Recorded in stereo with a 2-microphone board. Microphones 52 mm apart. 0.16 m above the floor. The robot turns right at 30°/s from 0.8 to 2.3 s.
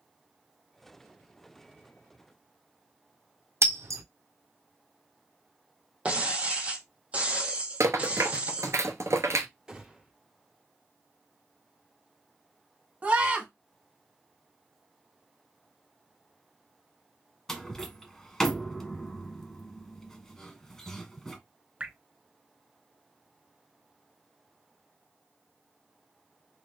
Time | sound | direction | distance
3.6 | breaking glass | 70° right (ahead or behind) | 1.0 m
6.0 | breaking glass | 25° right (ahead or behind) | 1.0 m
7.8 | a rattle | 70° right (ahead or behind) | 0.8 m
9.7 | a gunshot | 10° right (ahead or behind) | 1.8 m
13.0 | a scream | 25° right (ahead or behind) | 1.4 m
17.5 | a door slam | 10° left (ahead or behind) | 0.9 m
21.8 | dripping | 20° right (ahead or behind) | 0.8 m